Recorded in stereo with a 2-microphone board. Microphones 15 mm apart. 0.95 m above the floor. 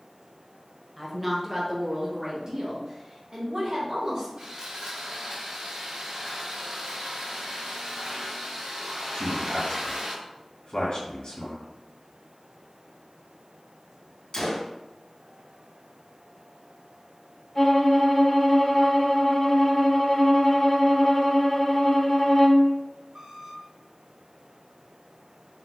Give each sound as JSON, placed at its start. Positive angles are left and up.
{"t": 1.0, "sound": "a woman speaking", "side_deg": 5, "distance_m": 0.8}
{"t": 4.4, "sound": "sawing", "side_deg": -65, "distance_m": 1.4}
{"t": 9.1, "sound": "a man speaking", "side_deg": 65, "distance_m": 1.7}
{"t": 14.3, "sound": "a gunshot", "side_deg": 40, "distance_m": 0.6}
{"t": 17.6, "sound": "a violin", "side_deg": 35, "distance_m": 1.0}
{"t": 23.1, "sound": "a squeak", "side_deg": -60, "distance_m": 1.4}